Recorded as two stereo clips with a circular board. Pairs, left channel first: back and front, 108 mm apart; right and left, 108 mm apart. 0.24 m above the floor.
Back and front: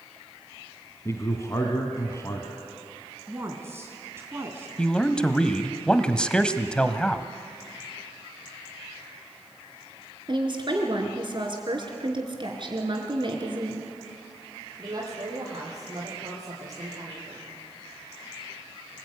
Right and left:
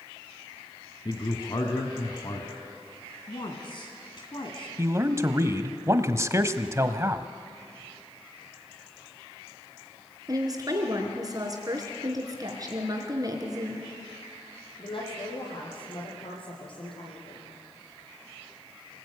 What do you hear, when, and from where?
1.1 s a man speaking: 125° right, 2 m
3.3 s a woman speaking: 65° right, 2.5 m
4.8 s a man speaking: 110° left, 1.2 m
10.3 s a woman speaking: 40° left, 4 m
14.8 s a woman speaking: 55° right, 9 m